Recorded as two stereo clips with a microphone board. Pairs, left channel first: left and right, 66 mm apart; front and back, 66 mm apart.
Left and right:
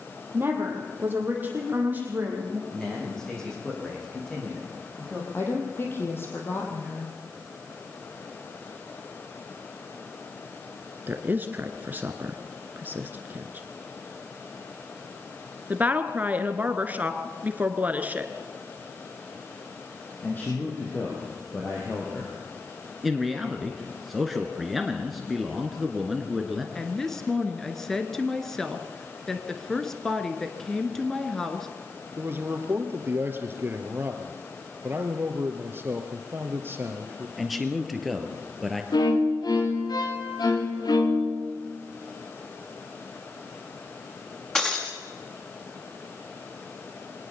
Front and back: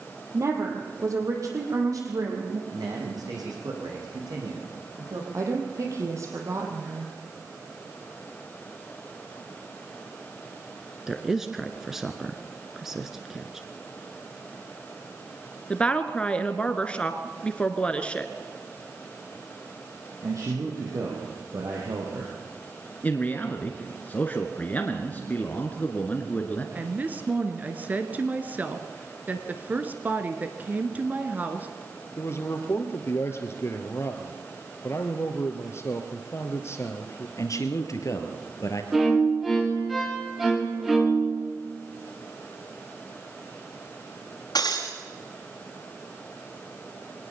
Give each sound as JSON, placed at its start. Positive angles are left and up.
{"t": 0.3, "sound": "a woman speaking", "azimuth_deg": -145, "distance_m": 4.0}
{"t": 2.7, "sound": "a man speaking", "azimuth_deg": 170, "distance_m": 6.0}
{"t": 5.3, "sound": "a woman speaking", "azimuth_deg": 145, "distance_m": 3.0}
{"t": 11.1, "sound": "a woman speaking", "azimuth_deg": -100, "distance_m": 1.2}
{"t": 15.7, "sound": "a woman speaking", "azimuth_deg": -55, "distance_m": 1.4}
{"t": 20.2, "sound": "a man speaking", "azimuth_deg": 150, "distance_m": 4.0}
{"t": 23.0, "sound": "a man speaking", "azimuth_deg": -5, "distance_m": 1.7}
{"t": 26.8, "sound": "a woman speaking", "azimuth_deg": 165, "distance_m": 1.4}
{"t": 32.2, "sound": "a man speaking", "azimuth_deg": -40, "distance_m": 2.0}
{"t": 37.4, "sound": "a man speaking", "azimuth_deg": 0, "distance_m": 2.0}
{"t": 38.9, "sound": "a violin", "azimuth_deg": 90, "distance_m": 3.0}
{"t": 44.5, "sound": "breaking glass", "azimuth_deg": 10, "distance_m": 5.0}